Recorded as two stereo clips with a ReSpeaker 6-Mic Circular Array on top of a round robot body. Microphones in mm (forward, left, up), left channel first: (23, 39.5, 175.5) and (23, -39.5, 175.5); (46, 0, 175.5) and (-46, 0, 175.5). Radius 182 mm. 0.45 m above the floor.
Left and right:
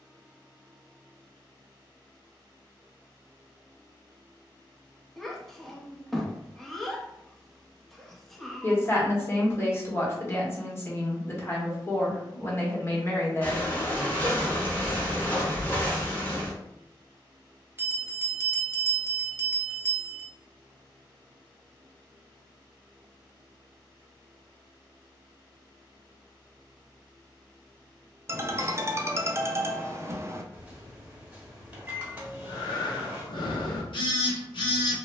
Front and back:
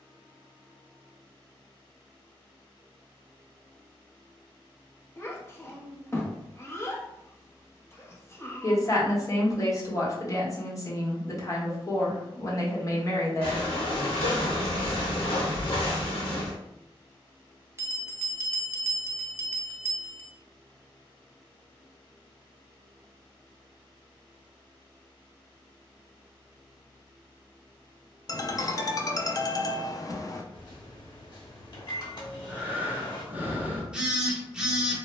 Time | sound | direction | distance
5.2 | a child speaking | 5° left | 0.9 m
8.6 | a woman speaking | 40° left | 1.2 m
13.4 | breathing | 25° left | 0.8 m
17.8 | a bell | 130° right | 0.7 m
28.3 | a ringtone | 40° right | 0.6 m
30.5 | a microwave | 25° right | 1.2 m
32.2 | breathing | 110° left | 0.6 m
33.9 | a phone buzzing | 100° left | 0.7 m